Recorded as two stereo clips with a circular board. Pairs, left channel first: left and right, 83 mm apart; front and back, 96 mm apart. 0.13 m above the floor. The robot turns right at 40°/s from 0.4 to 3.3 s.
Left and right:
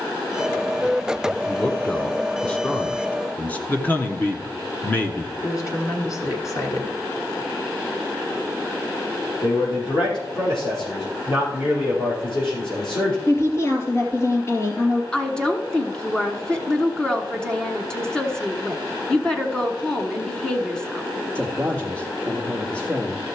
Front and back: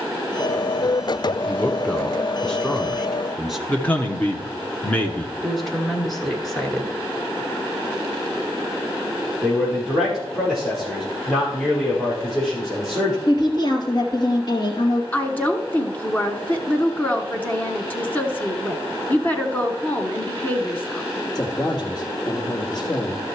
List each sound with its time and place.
1.5 s a man speaking: 30° left, 1.1 m; by 3.6 s 100° left, 1.1 m
3.7 s a man speaking: 55° left, 1.2 m
5.4 s a woman speaking: 85° left, 1.9 m
9.4 s a man speaking: 90° left, 4.5 m
13.3 s a woman speaking: 35° left, 2.5 m
15.1 s a woman speaking: 30° left, 1.2 m
21.4 s a man speaking: 20° left, 1.8 m